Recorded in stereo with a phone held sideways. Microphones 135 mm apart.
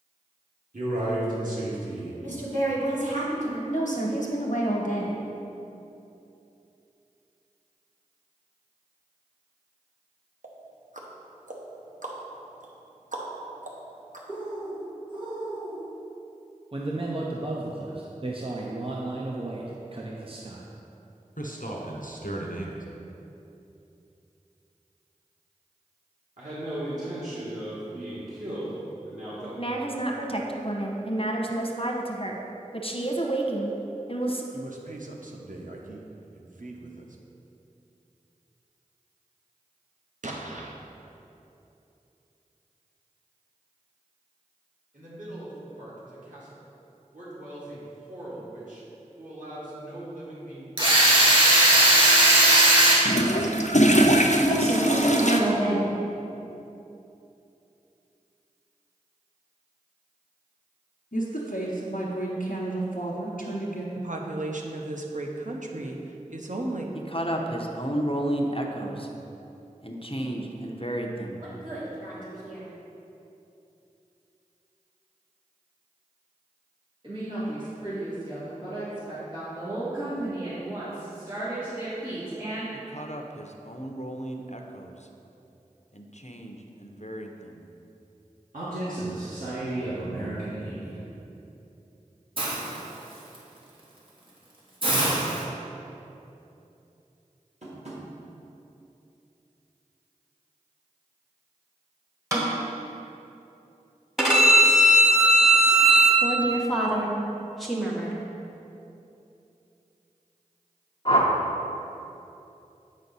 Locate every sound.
0.7 s a man speaking: 75° right (ahead or behind), 2 m
2.2 s a woman speaking: 65° right (ahead or behind), 2 m
3.7 s a woman speaking: 65° left (ahead or behind), 1.2 m
10.4 s ticking: 70° right (ahead or behind), 0.9 m
14.3 s a bird: 35° right (ahead or behind), 2.5 m
16.7 s a man speaking: 40° right (ahead or behind), 0.6 m
21.4 s a man speaking: 80° left, 1.1 m
26.4 s a man speaking: 70° right (ahead or behind), 1.5 m
29.6 s a woman speaking: 45° left (ahead or behind), 0.7 m
34.5 s a man speaking: 75° right (ahead or behind), 0.9 m
40.2 s an explosion: 65° right (ahead or behind), 0.7 m
44.9 s a man speaking: 70° right (ahead or behind), 1.9 m
50.8 s a drill: 40° right (ahead or behind), 1.9 m
53.0 s a toilet flushing: 60° left (ahead or behind), 0.5 m
54.4 s a woman speaking: 45° right (ahead or behind), 2 m
61.1 s a woman speaking: 85° left, 1.0 m
64.0 s a woman speaking: 65° right (ahead or behind), 0.7 m
67.0 s a man speaking: 40° left (ahead or behind), 0.7 m
71.4 s a woman speaking: 85° right, 2.0 m
77.0 s a woman speaking: 35° right (ahead or behind), 2 m
79.5 s a woman speaking: 25° right (ahead or behind), 2.0 m
82.7 s a man speaking: 55° left (ahead or behind), 0.6 m
88.5 s a man speaking: 85° right, 1.6 m
92.4 s a hiss: 40° right (ahead or behind), 1.3 m
97.6 s tapping: 55° right (ahead or behind), 1.5 m
102.3 s a snare drum: 25° right (ahead or behind), 1.5 m
104.2 s a violin: centre (ahead or behind), 1.1 m
106.2 s a woman speaking: centre (ahead or behind), 1.3 m
111.0 s a whoosh: 35° left (ahead or behind), 0.8 m